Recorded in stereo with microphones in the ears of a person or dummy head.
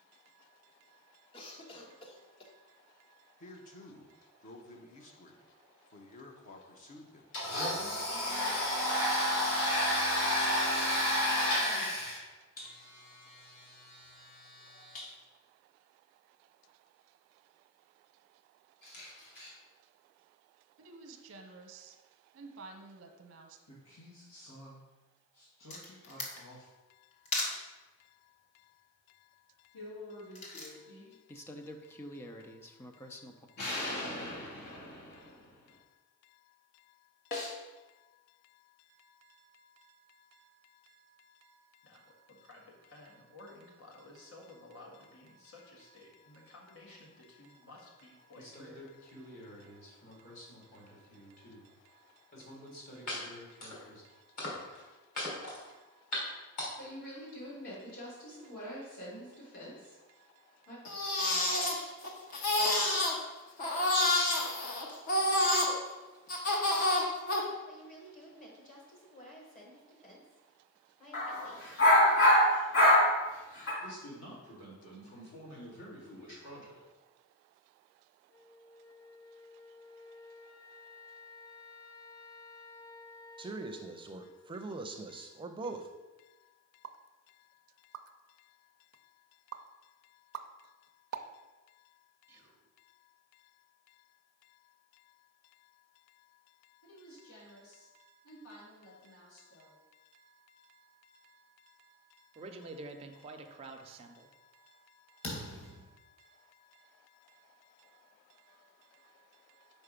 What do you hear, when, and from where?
1.3 s a cough: 30° left (ahead or behind), 1.2 m
3.4 s a man speaking: 45° left (ahead or behind), 0.8 m
7.3 s a blender: 80° left, 3.5 m
12.6 s a buzzer: 45° left (ahead or behind), 2 m
18.8 s a camera shutter: 65° left (ahead or behind), 2 m
20.8 s a woman speaking: 75° right (ahead or behind), 1.0 m
23.7 s a man speaking: 80° left, 1.9 m
25.7 s a camera shutter: 35° left (ahead or behind), 1.5 m
29.7 s a woman speaking: 75° left (ahead or behind), 2.5 m
31.3 s a man speaking: 10° left (ahead or behind), 0.6 m
33.6 s an explosion: 60° left (ahead or behind), 2.5 m
37.3 s a snare drum: 45° left (ahead or behind), 1.5 m
41.8 s a man speaking: 80° left, 1.7 m
48.3 s a man speaking: 45° left (ahead or behind), 2.5 m
53.1 s chopping: 50° left (ahead or behind), 2.5 m
56.8 s a woman speaking: 50° left (ahead or behind), 3 m
60.9 s a baby crying: 55° left (ahead or behind), 1.1 m
67.7 s a woman speaking: 45° left (ahead or behind), 1.6 m
71.1 s a dog barking: 70° left (ahead or behind), 3.5 m
73.8 s a man speaking: 75° left (ahead or behind), 3 m
78.3 s a flute: 15° left (ahead or behind), 1.4 m
83.4 s a man speaking: 20° right (ahead or behind), 0.5 m
86.8 s a pop: 70° right (ahead or behind), 0.5 m
92.3 s whispering: 15° right (ahead or behind), 0.9 m
96.8 s a woman speaking: 80° left, 2.5 m
102.3 s a man speaking: 35° right (ahead or behind), 0.7 m
105.2 s a thud: 30° left (ahead or behind), 2.5 m